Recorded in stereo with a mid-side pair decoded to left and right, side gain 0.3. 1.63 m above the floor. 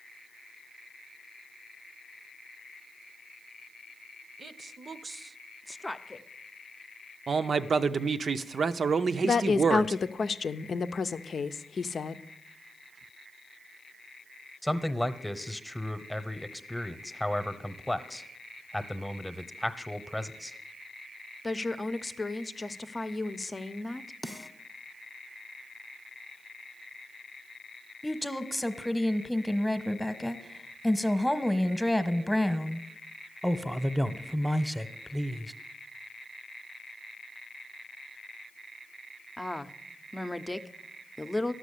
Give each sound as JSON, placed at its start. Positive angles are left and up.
{"t": 4.4, "sound": "a woman speaking", "azimuth_deg": -70, "distance_m": 0.9}
{"t": 7.3, "sound": "a man speaking", "azimuth_deg": -60, "distance_m": 0.6}
{"t": 9.2, "sound": "a woman speaking", "azimuth_deg": 55, "distance_m": 0.6}
{"t": 14.6, "sound": "a man speaking", "azimuth_deg": 5, "distance_m": 1.0}
{"t": 21.4, "sound": "a woman speaking", "azimuth_deg": 25, "distance_m": 0.7}
{"t": 24.2, "sound": "a snare drum", "azimuth_deg": -15, "distance_m": 0.9}
{"t": 28.0, "sound": "a woman speaking", "azimuth_deg": 5, "distance_m": 1.1}
{"t": 33.4, "sound": "a man speaking", "azimuth_deg": -5, "distance_m": 1.0}
{"t": 39.4, "sound": "a woman speaking", "azimuth_deg": 15, "distance_m": 0.7}